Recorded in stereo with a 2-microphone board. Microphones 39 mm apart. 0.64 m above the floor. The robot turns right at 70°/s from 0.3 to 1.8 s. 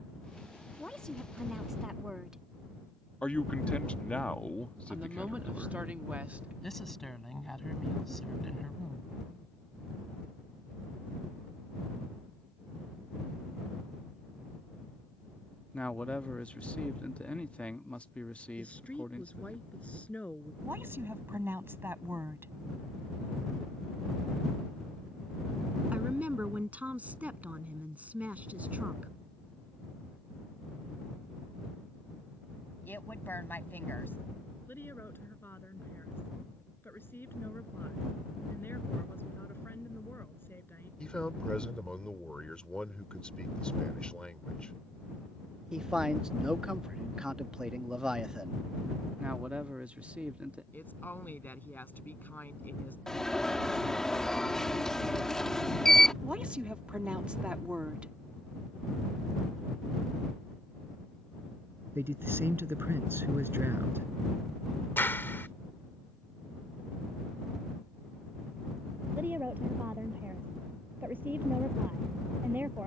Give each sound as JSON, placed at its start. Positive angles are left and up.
{"t": 0.8, "sound": "a woman speaking", "azimuth_deg": 135}
{"t": 3.2, "sound": "a man speaking", "side_deg": 35}
{"t": 4.9, "sound": "a woman speaking", "side_deg": -40}
{"t": 6.6, "sound": "a woman speaking", "side_deg": 10}
{"t": 15.7, "sound": "a man speaking", "side_deg": 35}
{"t": 18.6, "sound": "a woman speaking", "side_deg": 30}
{"t": 20.6, "sound": "a woman speaking", "side_deg": -75}
{"t": 25.9, "sound": "a woman speaking", "side_deg": -35}
{"t": 32.9, "sound": "a woman speaking", "side_deg": 65}
{"t": 34.7, "sound": "a woman speaking", "side_deg": 75}
{"t": 41.0, "sound": "a man speaking", "side_deg": 25}
{"t": 45.7, "sound": "a man speaking", "side_deg": -15}
{"t": 49.2, "sound": "a man speaking", "side_deg": -35}
{"t": 50.7, "sound": "a woman speaking", "side_deg": 50}
{"t": 53.1, "sound": "an alarm", "side_deg": 10}
{"t": 56.2, "sound": "a woman speaking", "side_deg": -30}
{"t": 62.0, "sound": "a man speaking", "side_deg": -85}
{"t": 65.0, "sound": "a clap", "side_deg": 65}
{"t": 69.2, "sound": "a woman speaking", "side_deg": -60}